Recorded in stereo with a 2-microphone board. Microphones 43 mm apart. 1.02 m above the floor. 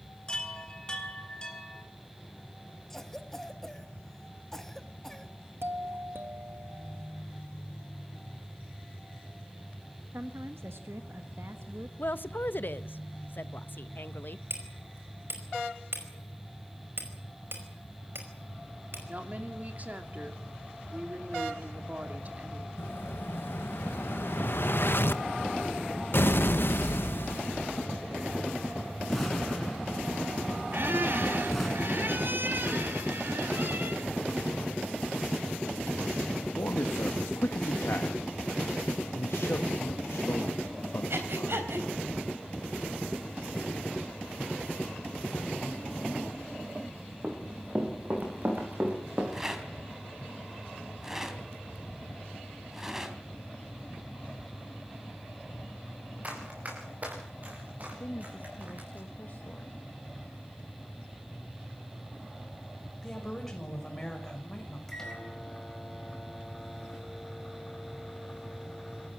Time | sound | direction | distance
0.3 | a chime | 15° left (ahead or behind) | 4 m
2.9 | a cough | 10° left (ahead or behind) | 1.8 m
5.6 | a doorbell | 65° right (ahead or behind) | 1.6 m
10.1 | a woman speaking | 65° right (ahead or behind) | 1.5 m
12.0 | a woman speaking | 50° left (ahead or behind) | 0.8 m
14.5 | hammering | 55° right (ahead or behind) | 5 m
19.1 | a woman speaking | 40° right (ahead or behind) | 2.5 m
22.8 | an explosion | 60° left (ahead or behind) | 1.0 m
29.1 | an explosion | 5° left (ahead or behind) | 5.5 m
30.7 | a squeak | 55° right (ahead or behind) | 1.8 m
36.5 | a man speaking | 70° left (ahead or behind) | 1.6 m
41.1 | breathing | 65° right (ahead or behind) | 3.5 m
47.2 | running footsteps | 35° right (ahead or behind) | 6.5 m
49.3 | a rattle | 10° right (ahead or behind) | 2.5 m
56.2 | running footsteps | 35° right (ahead or behind) | 6.5 m
58.0 | a woman speaking | 40° left (ahead or behind) | 1.3 m
63.0 | a woman speaking | 15° left (ahead or behind) | 6 m
64.9 | a microwave | 5° left (ahead or behind) | 4.5 m